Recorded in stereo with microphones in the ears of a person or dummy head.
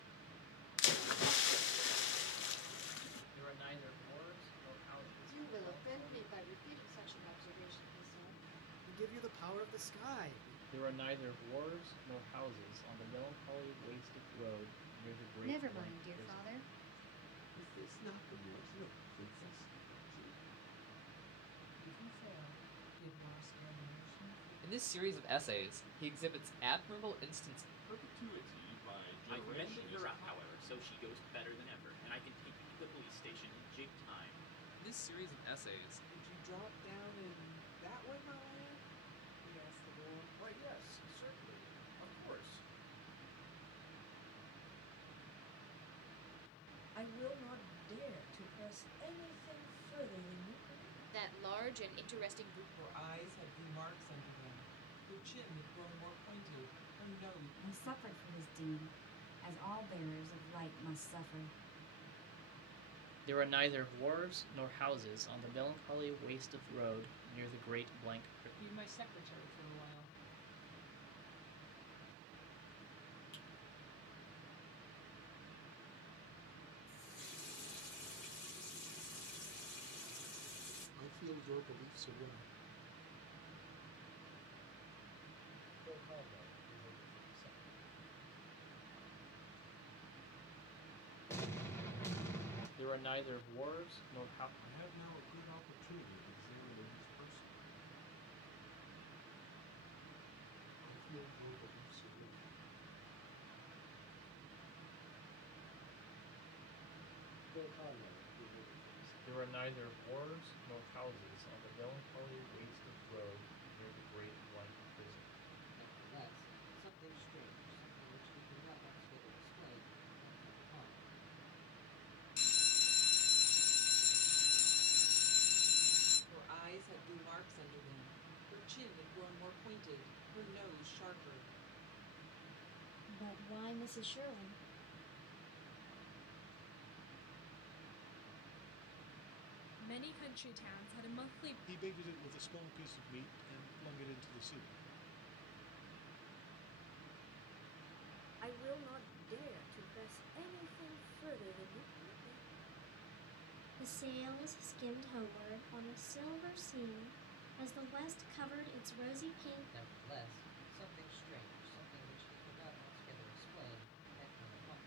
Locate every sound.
0.8 s a splash: 60° left (ahead or behind), 0.6 m
3.3 s a man speaking: 55° left (ahead or behind), 2.5 m
5.3 s a woman speaking: 60° left (ahead or behind), 3.5 m
8.9 s a man speaking: 65° right (ahead or behind), 0.7 m
10.7 s a man speaking: 45° right (ahead or behind), 0.7 m
15.4 s a woman speaking: 60° right (ahead or behind), 0.7 m
17.6 s a man speaking: 65° left (ahead or behind), 1.0 m
21.8 s a woman speaking: 80° left, 2.5 m
24.6 s a man speaking: 10° right (ahead or behind), 0.9 m
27.7 s a man speaking: 30° left (ahead or behind), 3 m
29.3 s a man speaking: 55° left (ahead or behind), 2.5 m
34.8 s a man speaking: 65° left (ahead or behind), 0.5 m
36.1 s a woman speaking: 55° left (ahead or behind), 3 m
40.4 s a man speaking: 80° left, 2 m
47.0 s a woman speaking: 10° left (ahead or behind), 2.0 m
51.1 s a woman speaking: 60° right (ahead or behind), 0.7 m
52.8 s a woman speaking: 65° left (ahead or behind), 3.5 m
57.6 s a woman speaking: 70° left (ahead or behind), 3.5 m
63.3 s a man speaking: 50° right (ahead or behind), 0.8 m
68.6 s a woman speaking: 65° left (ahead or behind), 2.5 m
73.3 s a finger snap: 50° left (ahead or behind), 1.9 m
76.9 s a running tap: 55° left (ahead or behind), 3 m
81.0 s a man speaking: 65° right (ahead or behind), 0.9 m
85.8 s a man speaking: 65° left (ahead or behind), 3.5 m
91.3 s an explosion: 10° left (ahead or behind), 1.0 m
92.8 s a man speaking: 30° left (ahead or behind), 0.6 m
94.6 s a man speaking: 80° left, 0.8 m
100.8 s a man speaking: 70° left (ahead or behind), 2.5 m
107.5 s a man speaking: 35° left (ahead or behind), 2.5 m
109.2 s a man speaking: 45° left (ahead or behind), 3 m
115.8 s a man speaking: 40° left (ahead or behind), 1.5 m
122.4 s a bell: 75° left (ahead or behind), 0.9 m
126.3 s a woman speaking: 40° right (ahead or behind), 1.3 m
133.1 s a woman speaking: 25° left (ahead or behind), 1.0 m
139.8 s a woman speaking: 50° left (ahead or behind), 0.7 m
141.7 s a man speaking: 40° left (ahead or behind), 0.5 m
148.4 s a woman speaking: 15° right (ahead or behind), 0.7 m
153.8 s a woman speaking: 60° right (ahead or behind), 1.1 m
159.7 s a man speaking: 5° left (ahead or behind), 1.8 m